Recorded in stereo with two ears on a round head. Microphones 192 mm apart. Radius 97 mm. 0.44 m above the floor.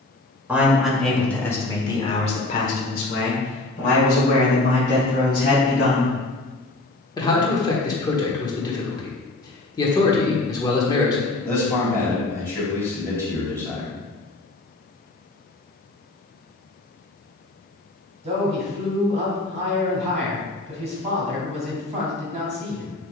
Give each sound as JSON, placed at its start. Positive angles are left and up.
{"t": 0.5, "sound": "a man speaking", "side_deg": -10, "distance_m": 1.9}
{"t": 7.2, "sound": "a man speaking", "side_deg": 20, "distance_m": 1.2}
{"t": 11.4, "sound": "a man speaking", "side_deg": 10, "distance_m": 3.0}
{"t": 18.2, "sound": "a man speaking", "side_deg": -35, "distance_m": 2.5}